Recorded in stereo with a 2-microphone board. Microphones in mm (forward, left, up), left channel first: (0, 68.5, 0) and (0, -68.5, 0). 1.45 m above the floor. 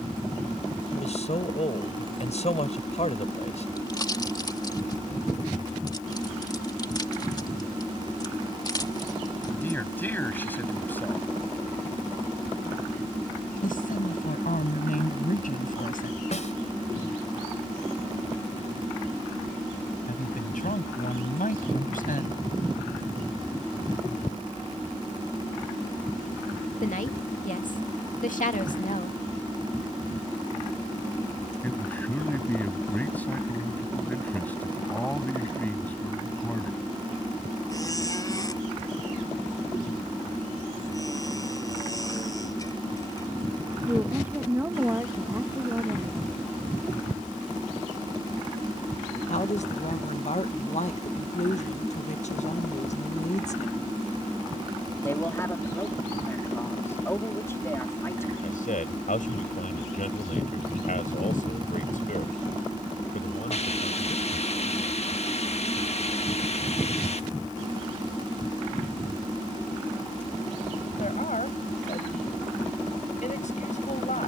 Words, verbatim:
It was so old and so much a part of the place. Dear, dear, she said to herself. His seven-foot arm remained rigid for a second. Having been drunk, one might understand. The night? Yes. The shadows, no. It would surely be of great psychological interest if all these dreams were recorded. You will enter no more after your death. How does the Reverend Barton like the conclusion to which his own reasoning leads him? They will have a program. Over which they are fighting. I said, how should we find his gentle nature who has also a great spirit? For the one who there are inexcusable lies.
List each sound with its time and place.
0.9 s a man speaking: 55° left (ahead or behind)
3.8 s a pop: 30° left (ahead or behind)
9.6 s a man speaking: 15° left (ahead or behind)
13.6 s a woman speaking: 80° left
16.3 s a snare drum: 60° left (ahead or behind)
20.1 s a man speaking: 80° left
26.8 s a woman speaking: 70° left (ahead or behind)
31.6 s a man speaking: 10° left (ahead or behind)
37.7 s a squeak: 25° left (ahead or behind)
43.9 s a woman speaking: 20° right (ahead or behind)
49.3 s a woman speaking: 60° left (ahead or behind)
55.0 s a man speaking: 20° left (ahead or behind)
58.4 s a man speaking: 70° left (ahead or behind)
63.5 s a hiss: 50° left (ahead or behind)
71.0 s a woman speaking: 60° left (ahead or behind)